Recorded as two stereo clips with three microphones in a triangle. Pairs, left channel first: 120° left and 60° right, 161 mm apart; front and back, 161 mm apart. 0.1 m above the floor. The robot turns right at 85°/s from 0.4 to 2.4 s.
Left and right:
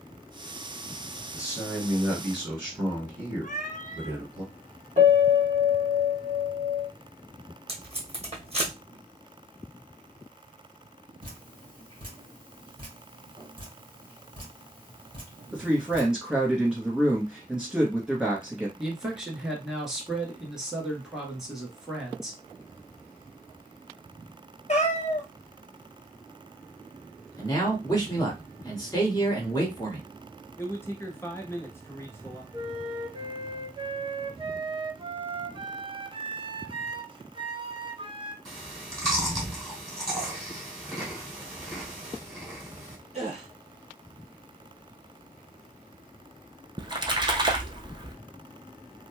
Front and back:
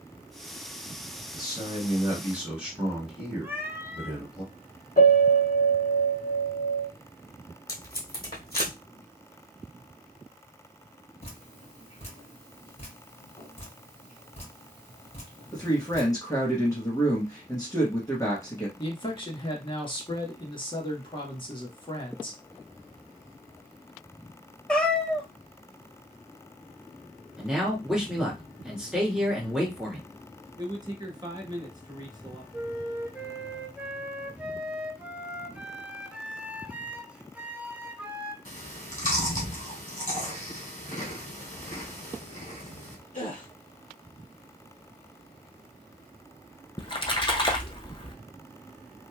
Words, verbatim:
The sign may not be so strong here, but in a place. The three friends crowded into the room and stood with their backs against. The infection had now spread in the southern provinces of France. And now, wish me luck, and stay here and wait for me. It would take her five minutes to reach the level.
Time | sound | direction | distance
1.3 | a man speaking | 160° left | 1.9 m
3.4 | a cat meowing | 105° left | 0.7 m
5.0 | a piano | 20° right | 1.1 m
7.7 | tape being pulled | 15° right | 1.8 m
11.2 | dripping | 20° right | 1.9 m
15.5 | a woman speaking | 15° left | 1.2 m
18.8 | a man speaking | 25° left | 1.2 m
24.7 | a cat meowing | 85° left | 1.1 m
27.4 | a man speaking | 100° left | 1.4 m
30.6 | a man speaking | 175° left | 1.2 m
32.5 | a flute | 105° right | 0.6 m
38.5 | chewing | 35° left | 1.9 m
43.1 | a gasp | 25° right | 1.3 m
46.8 | a splash | 25° right | 0.6 m